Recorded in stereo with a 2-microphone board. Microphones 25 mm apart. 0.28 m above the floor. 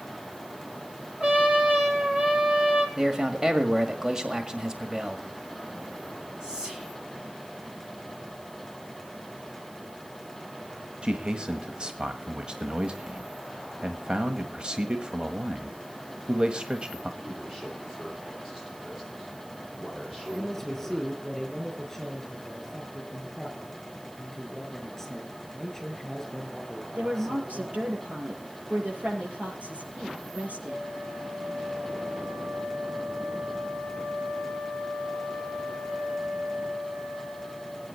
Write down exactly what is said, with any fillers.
They are found everywhere that glacial action has prevailed. She hastened to the spot from which the noise came, and found it proceeded from a lion who lay stretched upon the In this we see what a wonderful change has been effected in the property, and to what an extent nature has been altered. There were marks of dirt upon it, where the friendly fox's feet rested.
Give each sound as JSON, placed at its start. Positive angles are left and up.
{"t": 1.2, "sound": "a trumpet", "side_deg": -35, "distance_m": 4.0}
{"t": 3.0, "sound": "a man speaking", "side_deg": -25, "distance_m": 1.6}
{"t": 6.4, "sound": "whispering", "side_deg": -25, "distance_m": 10.0}
{"t": 11.0, "sound": "a man speaking", "side_deg": -40, "distance_m": 1.1}
{"t": 17.2, "sound": "a man speaking", "side_deg": -20, "distance_m": 9.0}
{"t": 20.3, "sound": "a man speaking", "side_deg": 10, "distance_m": 7.0}
{"t": 26.9, "sound": "a woman speaking", "side_deg": -70, "distance_m": 6.5}
{"t": 30.7, "sound": "a flute", "side_deg": -40, "distance_m": 8.0}